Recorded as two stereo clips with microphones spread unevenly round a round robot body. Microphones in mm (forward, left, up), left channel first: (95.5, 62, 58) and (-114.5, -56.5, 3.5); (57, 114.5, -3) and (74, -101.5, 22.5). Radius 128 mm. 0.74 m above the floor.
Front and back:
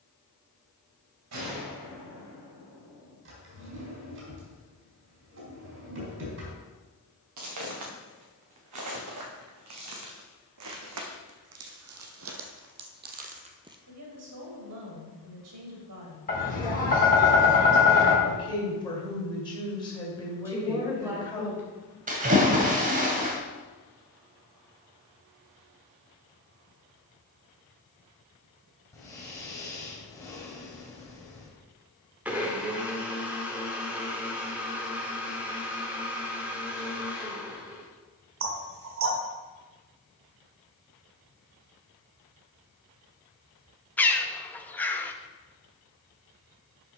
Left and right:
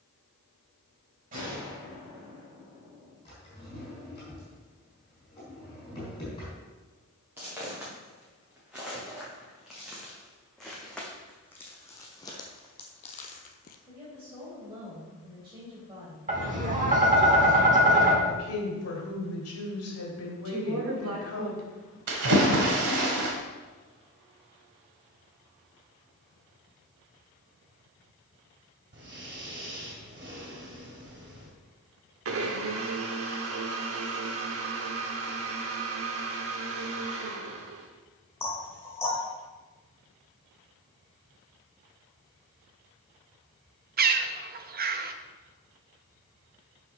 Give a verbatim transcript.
Forget the smoke alone, and the change of body. The king for whom the Jews had been waiting had come.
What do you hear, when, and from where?
1.3 s a gunshot: 145° right, 3.5 m
3.2 s a drawer: 170° left, 4 m
7.4 s footsteps: 165° right, 3.5 m; by 13.8 s 125° left, 0.9 m
13.9 s a woman speaking: 160° right, 3 m
16.3 s tapping: 30° right, 2 m
18.2 s a woman speaking: 100° left, 2.5 m
20.4 s a woman speaking: 75° right, 2.5 m
22.1 s a splash: 90° right, 1.9 m
28.9 s breathing: 50° right, 2.5 m
32.2 s a blender: 70° right, 1.3 m
38.4 s knocking: 175° left, 1.5 m
44.0 s a bird: 65° right, 0.7 m